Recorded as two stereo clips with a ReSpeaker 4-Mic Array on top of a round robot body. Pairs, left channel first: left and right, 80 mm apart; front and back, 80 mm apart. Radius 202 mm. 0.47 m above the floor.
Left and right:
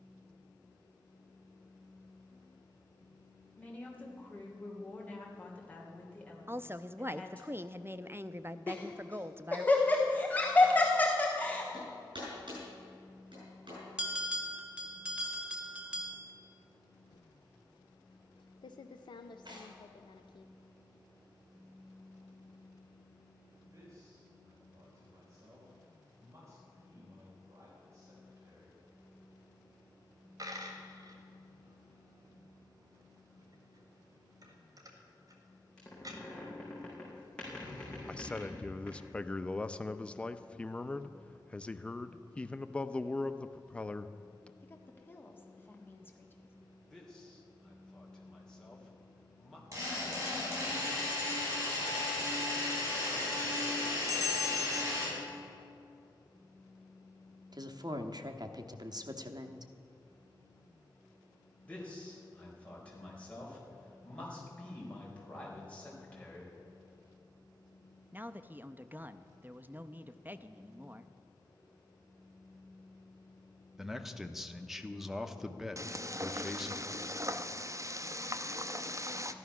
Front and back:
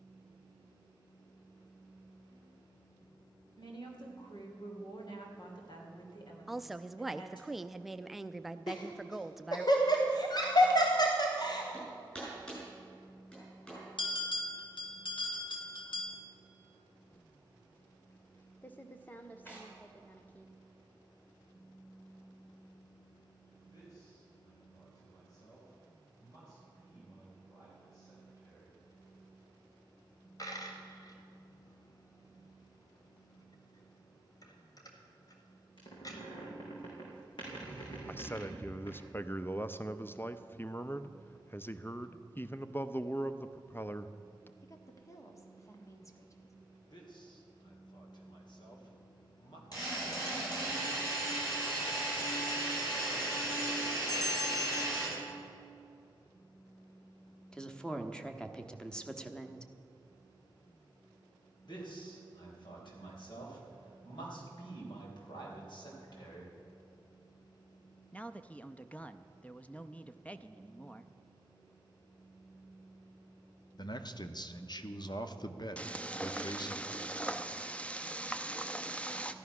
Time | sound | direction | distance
3.6 | a woman speaking | 20° left | 3 m
6.5 | a woman speaking | 95° right | 0.7 m
8.7 | laughter | 25° left | 1.3 m
11.7 | hammering | 75° right | 6 m
14.0 | a bell | 10° right | 1.6 m
17.1 | typing on a keyboard | 70° left | 0.5 m
19.4 | tearing paper | 70° right | 3 m
23.7 | a man speaking | 40° right | 4 m
30.4 | a dropped coin | 45° right | 1.5 m
35.8 | a squeak | 15° left | 4.5 m
38.1 | a man speaking | 30° left | 0.7 m
44.6 | a woman speaking | 35° left | 1.8 m
46.9 | a man speaking | 10° left | 3 m
49.7 | a drill | 35° right | 5 m
54.1 | a bell | 45° left | 0.6 m
57.5 | a woman speaking | 80° right | 1.1 m
61.6 | a man speaking | 15° left | 4 m
68.1 | a man speaking | 55° right | 0.7 m
73.8 | a man speaking | 5° right | 1.0 m
75.8 | frying | 70° right | 0.8 m